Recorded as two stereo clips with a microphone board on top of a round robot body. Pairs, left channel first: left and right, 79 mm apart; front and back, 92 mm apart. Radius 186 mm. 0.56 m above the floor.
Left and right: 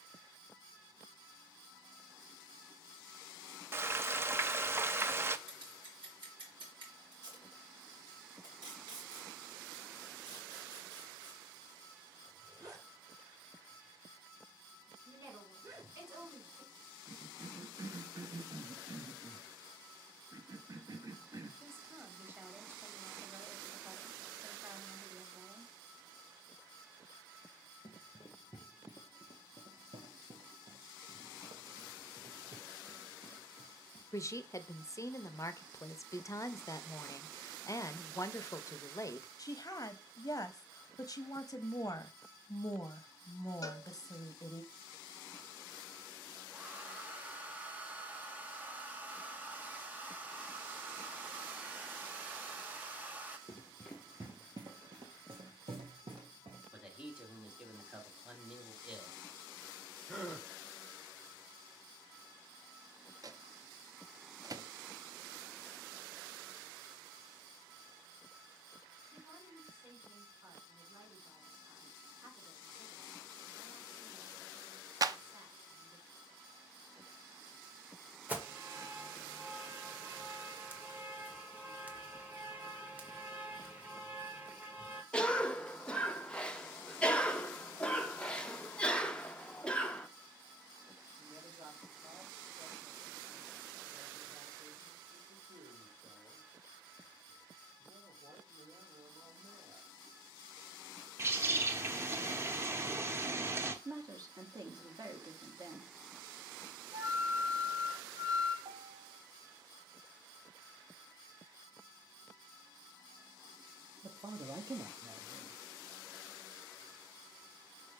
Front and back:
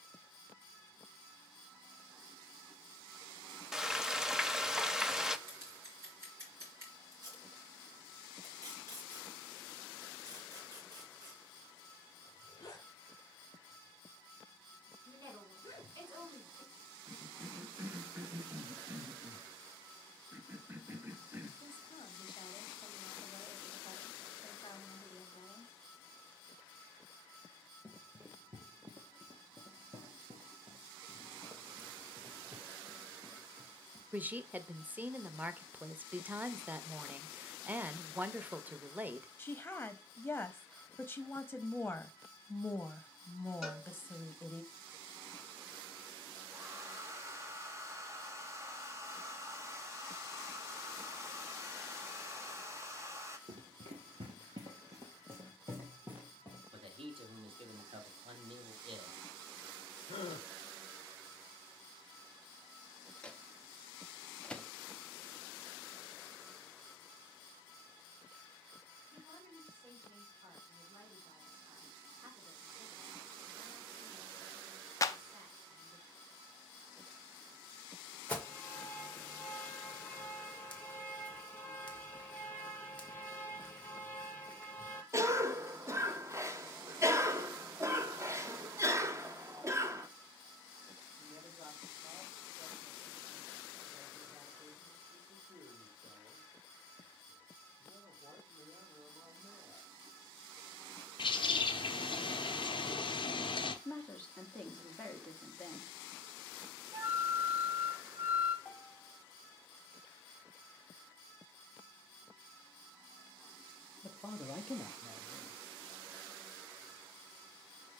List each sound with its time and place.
3.7 s frying: 100° right, 0.7 m
5.5 s scissors: 120° right, 3.5 m
7.1 s tape being pulled: 125° right, 3 m
12.2 s a zipper: 50° right, 1.8 m
15.1 s a woman speaking: 140° right, 4 m
17.1 s a cough: 120° right, 1.0 m
21.6 s a woman speaking: 30° right, 1.8 m
27.8 s running footsteps: 95° left, 0.6 m; by 34.0 s 110° right, 3 m
34.1 s a woman speaking: 115° left, 0.8 m
39.4 s a woman speaking: 65° left, 0.8 m
43.6 s a cowbell: 100° left, 1.3 m
46.5 s a hair dryer: 145° right, 1.3 m
53.5 s running footsteps: 145° left, 0.9 m; by 56.6 s 100° right, 2.5 m
56.7 s a man speaking: 170° right, 1.7 m
60.1 s a gasp: 5° right, 0.6 m
63.2 s a microwave: 75° right, 0.8 m
69.1 s a woman speaking: 150° right, 3 m
75.0 s a clap: 50° right, 0.7 m
78.3 s an alarm: 50° right, 1.7 m
85.1 s a cough: 155° left, 0.8 m
91.2 s a man speaking: 115° right, 3.5 m
95.3 s a man speaking: 120° right, 3 m
101.2 s a bird: 30° right, 0.9 m
103.8 s a woman speaking: 75° right, 1.6 m
106.9 s a flute: 115° right, 2 m
108.7 s a piano: 90° right, 2.5 m
114.0 s a man speaking: 75° right, 1.1 m